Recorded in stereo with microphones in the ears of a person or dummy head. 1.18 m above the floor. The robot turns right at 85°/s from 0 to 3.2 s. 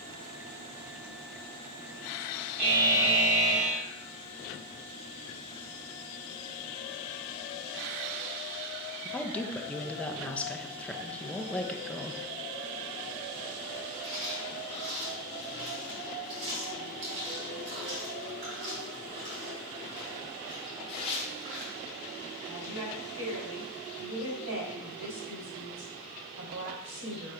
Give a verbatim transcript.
If I do put you into that mask, I have a friend. You won't like it, girl. Not fairly, we have been, this instance, a black cedar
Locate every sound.
2.6 s a buzzer: 125° right, 2 m; by 3.8 s 70° right, 2 m
9.1 s a woman speaking: 10° left (ahead or behind), 0.5 m
14.0 s chewing: 65° right (ahead or behind), 2.5 m
20.9 s tearing paper: 35° left (ahead or behind), 1.3 m
22.5 s a woman speaking: 80° right, 2.5 m